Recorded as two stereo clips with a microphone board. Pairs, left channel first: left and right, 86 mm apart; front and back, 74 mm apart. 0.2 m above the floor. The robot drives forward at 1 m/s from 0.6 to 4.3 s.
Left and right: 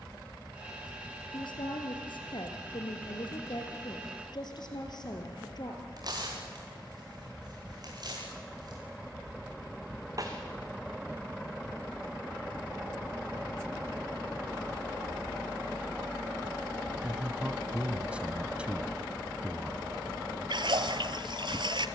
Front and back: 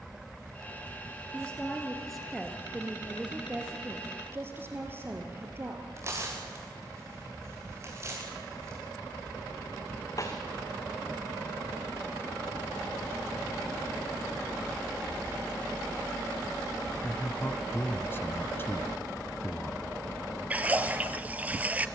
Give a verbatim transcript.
He was trying with his head to make a little desk cake, just a small salad to try. I have brought brewing some too, he warned.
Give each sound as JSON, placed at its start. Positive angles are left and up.
{"t": 1.3, "sound": "a woman speaking", "azimuth_deg": 75, "distance_m": 3.5}
{"t": 6.0, "sound": "tearing paper", "azimuth_deg": -130, "distance_m": 6.5}
{"t": 10.2, "sound": "a snare drum", "azimuth_deg": -45, "distance_m": 3.5}
{"t": 17.0, "sound": "a man speaking", "azimuth_deg": -25, "distance_m": 1.1}
{"t": 20.5, "sound": "a splash", "azimuth_deg": -110, "distance_m": 1.1}